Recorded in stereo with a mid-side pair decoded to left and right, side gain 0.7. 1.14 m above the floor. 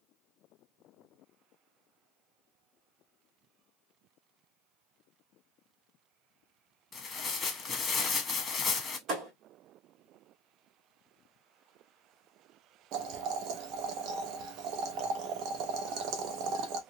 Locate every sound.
6.9 s tearing paper: 25° left, 1.1 m
9.1 s a thud: 50° right, 1.5 m
12.9 s boiling: 60° right, 0.8 m